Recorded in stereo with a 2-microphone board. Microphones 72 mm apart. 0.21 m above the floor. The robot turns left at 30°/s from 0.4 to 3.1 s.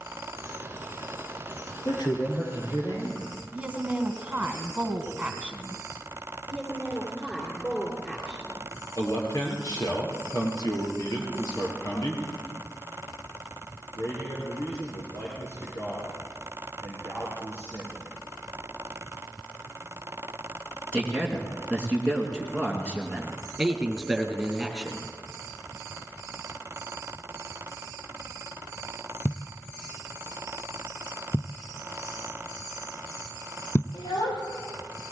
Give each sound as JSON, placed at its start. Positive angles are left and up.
{"t": 1.9, "sound": "a man speaking", "azimuth_deg": 105, "distance_m": 6.5}
{"t": 3.5, "sound": "a woman speaking", "side_deg": -20, "distance_m": 1.8}
{"t": 6.5, "sound": "a woman speaking", "side_deg": 10, "distance_m": 3.5}
{"t": 9.0, "sound": "a man speaking", "side_deg": 50, "distance_m": 5.0}
{"t": 14.0, "sound": "a man speaking", "side_deg": 45, "distance_m": 3.5}
{"t": 20.9, "sound": "a man speaking", "side_deg": 10, "distance_m": 2.5}
{"t": 23.6, "sound": "a man speaking", "side_deg": -5, "distance_m": 3.0}
{"t": 29.2, "sound": "a thud", "side_deg": 35, "distance_m": 0.5}
{"t": 33.9, "sound": "a child speaking", "side_deg": 80, "distance_m": 3.0}